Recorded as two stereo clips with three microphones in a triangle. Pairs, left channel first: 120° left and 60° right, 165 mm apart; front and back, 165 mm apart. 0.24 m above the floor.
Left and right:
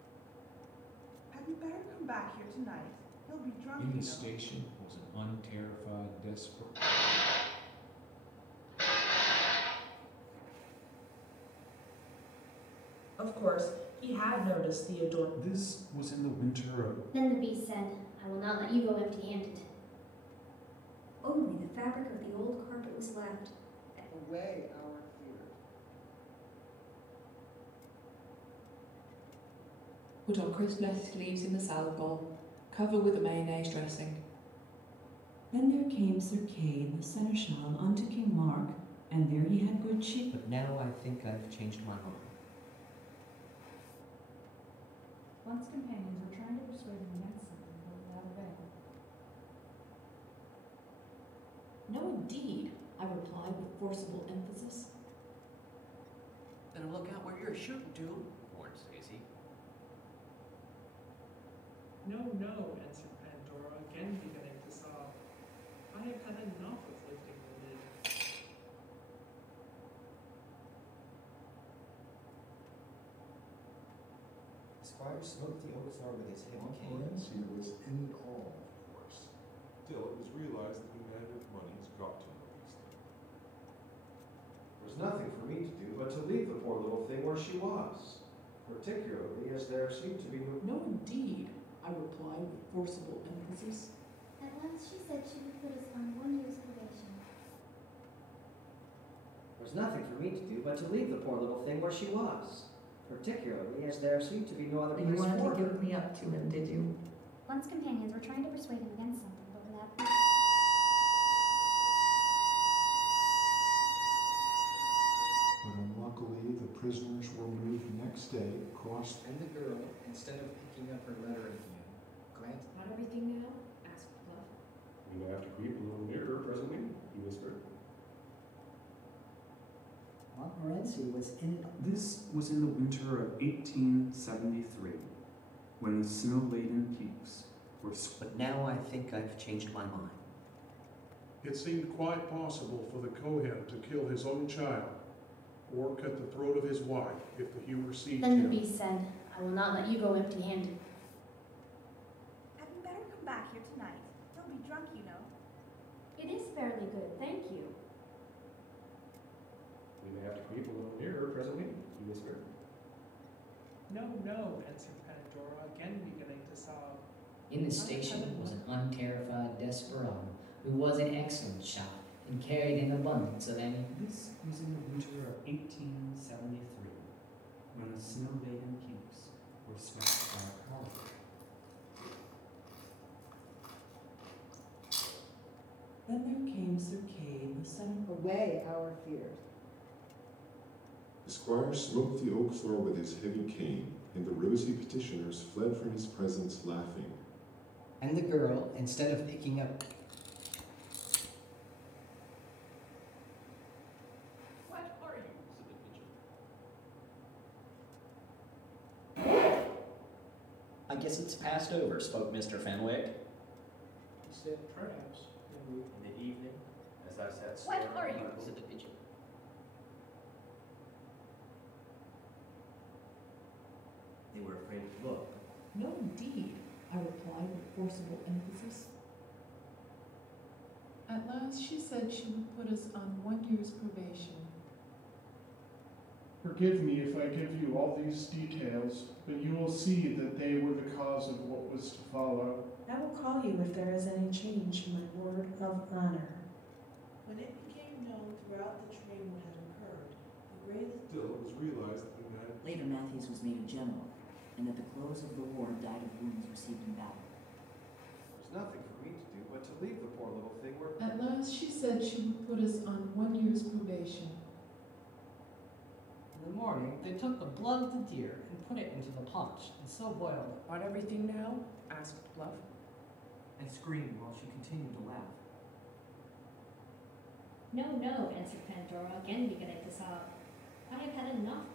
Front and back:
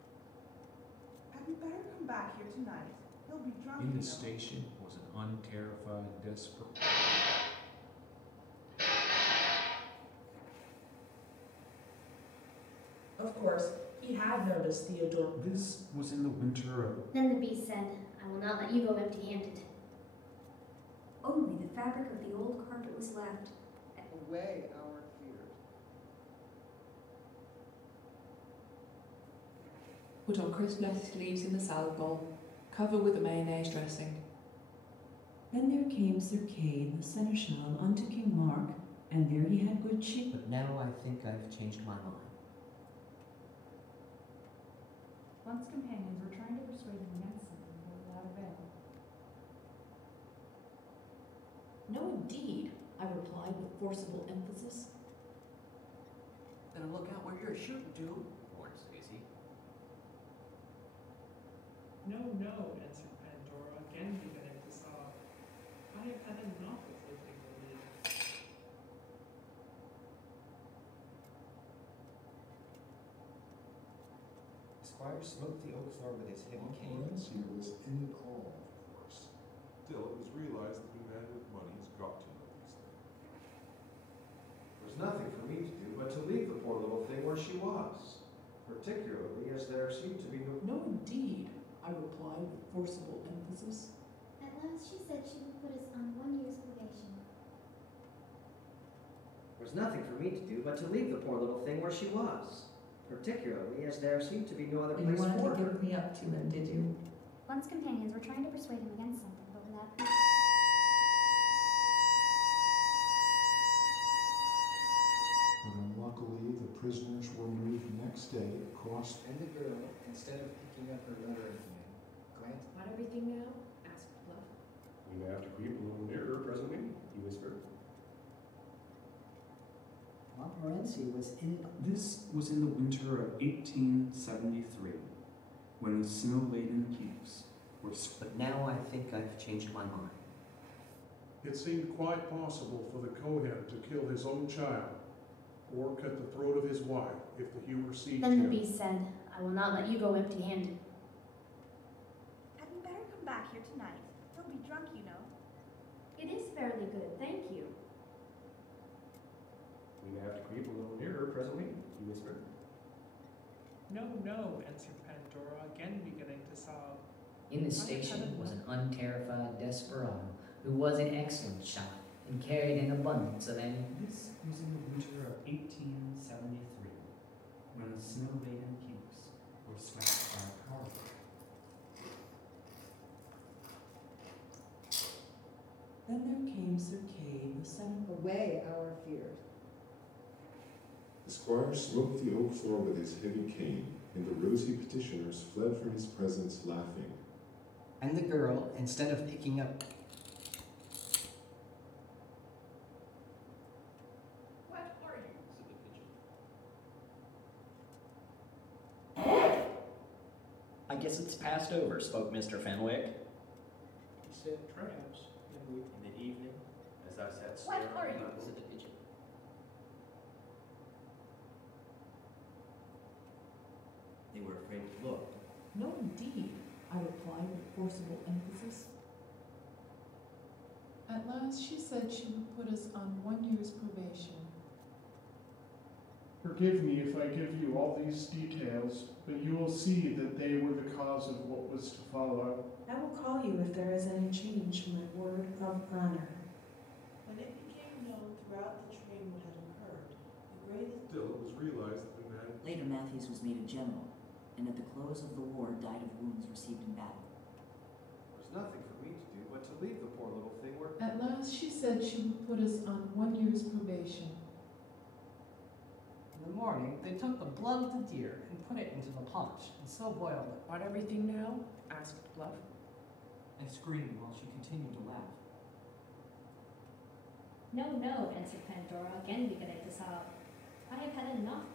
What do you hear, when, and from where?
1.3 s a woman speaking: 135° right, 1.2 m
3.8 s a man speaking: 95° left, 1.2 m
6.8 s dishes clattering: 165° right, 2.0 m
13.2 s a woman speaking: 160° right, 2 m
15.4 s a man speaking: 65° left, 1.1 m
17.1 s a woman speaking: 10° right, 3.5 m
21.2 s a woman speaking: 105° right, 2.5 m
24.1 s a woman speaking: 105° left, 1.0 m
30.3 s a woman speaking: 35° right, 2.0 m
35.5 s a woman speaking: 15° right, 2.0 m
40.3 s a man speaking: 135° left, 1.1 m
45.5 s a woman speaking: 75° right, 1.1 m
51.9 s a woman speaking: 20° right, 2 m
56.7 s a man speaking: 30° left, 1.3 m
62.0 s a woman speaking: 30° left, 3 m
68.0 s cutlery clinking: 55° right, 0.9 m
74.8 s a man speaking: 80° left, 1.5 m
76.5 s a man speaking: 140° right, 1.6 m
79.9 s a man speaking: 65° left, 1.6 m
84.8 s a man speaking: 25° right, 2 m
90.6 s a woman speaking: 115° right, 2 m
94.4 s a woman speaking: straight ahead, 1.6 m
99.6 s a man speaking: 5° right, 3 m
105.0 s a woman speaking: 140° right, 2 m
107.5 s a woman speaking: 45° right, 1.0 m
110.0 s a violin: 175° right, 2.0 m
115.6 s a man speaking: 45° left, 2.5 m
119.2 s a man speaking: 30° left, 3 m
122.7 s a woman speaking: 25° right, 3 m
125.1 s a man speaking: 15° right, 3.5 m
130.3 s a man speaking: 50° left, 2.0 m
131.8 s a man speaking: 130° right, 1.9 m
138.2 s a man speaking: 30° left, 1.3 m
141.4 s a man speaking: 155° right, 1.4 m
148.2 s a woman speaking: 135° left, 1.2 m
152.6 s a woman speaking: 110° right, 0.9 m
156.2 s a woman speaking: 10° right, 1.8 m
160.0 s a man speaking: 70° right, 2 m
163.9 s a woman speaking: 85° right, 1.3 m
167.5 s a man speaking: 100° right, 3 m
173.9 s a man speaking: 25° right, 3.5 m
180.0 s chewing: 155° right, 2.5 m
186.1 s a woman speaking: 55° left, 1.8 m
188.1 s a woman speaking: 25° right, 2.5 m
191.3 s a man speaking: 25° left, 3 m
198.0 s a man speaking: 90° left, 1.0 m
199.8 s a camera shutter: 55° left, 0.7 m
204.7 s a man speaking: 20° left, 3 m
209.2 s a zipper: 55° right, 2.5 m
210.9 s a man speaking: 65° right, 1.2 m
214.2 s a man speaking: 5° right, 2 m
215.9 s a man speaking: straight ahead, 2 m
217.7 s a man speaking: 160° right, 1.4 m
224.3 s a man speaking: 125° right, 2.5 m
225.7 s a woman speaking: 70° right, 2 m
231.1 s a woman speaking: straight behind, 1.2 m
236.4 s a man speaking: 35° right, 1.3 m
242.9 s a woman speaking: 30° right, 3 m
247.3 s a woman speaking: 35° right, 3 m
251.1 s a man speaking: 55° left, 1.6 m
252.6 s a man speaking: 85° right, 2.5 m
258.3 s a man speaking: 25° right, 1.8 m
261.0 s a woman speaking: straight ahead, 3 m
266.4 s a man speaking: 125° left, 1.3 m
270.7 s a woman speaking: 65° left, 1.0 m
273.6 s a man speaking: 130° right, 1.5 m
277.7 s a woman speaking: 65° right, 1.5 m